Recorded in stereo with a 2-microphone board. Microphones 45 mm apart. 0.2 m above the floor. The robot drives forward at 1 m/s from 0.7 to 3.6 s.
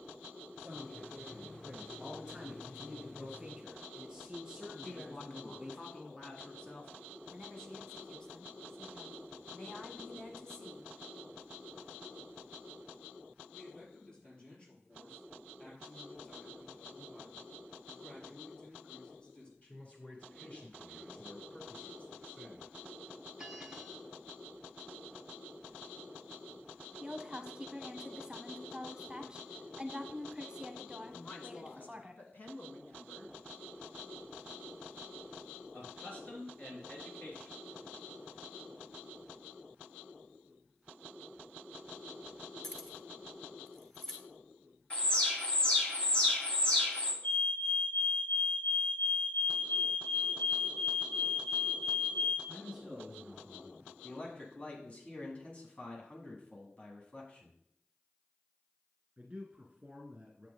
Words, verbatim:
All the time it continued to grow fainter, and it seemed certain that I walked away, talking loud to herself. Whenever she executes them, say, may I be there to see. The effect of this tangential force, acting on the direction of the light, gradually to increase its distance. She must wait patiently until her purposes extend. The old housekeeper answered the summons with all dispatch, and dropping a curtsy at the door, waited for order. But Penn will remember. Of custom and education. Penn still was not alone. The electric light was here intensified a hundredfold by reflection. I do perform that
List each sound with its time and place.
0.6 s a woman speaking: 15° right (ahead or behind), 3 m; by 1.9 s 10° right (ahead or behind), 4 m
2.0 s a man speaking: 20° right (ahead or behind), 3 m; by 5.8 s 15° right (ahead or behind), 4.5 m
4.8 s a woman speaking: 20° left (ahead or behind), 2 m
7.3 s a woman speaking: 15° left (ahead or behind), 1.7 m
13.5 s a man speaking: 20° left (ahead or behind), 4 m
19.6 s a man speaking: 30° left (ahead or behind), 2.5 m
23.4 s a bell: 15° right (ahead or behind), 0.8 m
27.0 s a woman speaking: 20° right (ahead or behind), 1.1 m
31.1 s a woman speaking: 45° left (ahead or behind), 1.5 m
35.7 s a man speaking: 35° left (ahead or behind), 3 m
42.6 s keys jangling: 5° left (ahead or behind), 1.3 m
44.9 s an alarm: 20° left (ahead or behind), 2 m
47.2 s a fire alarm: 45° left (ahead or behind), 4.5 m
52.5 s a man speaking: 10° right (ahead or behind), 5.5 m
54.0 s a man speaking: 30° left (ahead or behind), 1.9 m
59.2 s a man speaking: 25° right (ahead or behind), 2 m